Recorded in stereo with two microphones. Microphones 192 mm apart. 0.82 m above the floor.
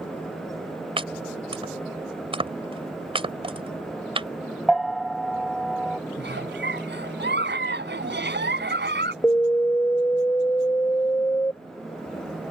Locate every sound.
1.0 s chopping: 30° right (ahead or behind)
4.7 s a bell: centre (ahead or behind)
6.2 s a giggle: 65° right (ahead or behind)
9.2 s an alarm: 15° left (ahead or behind)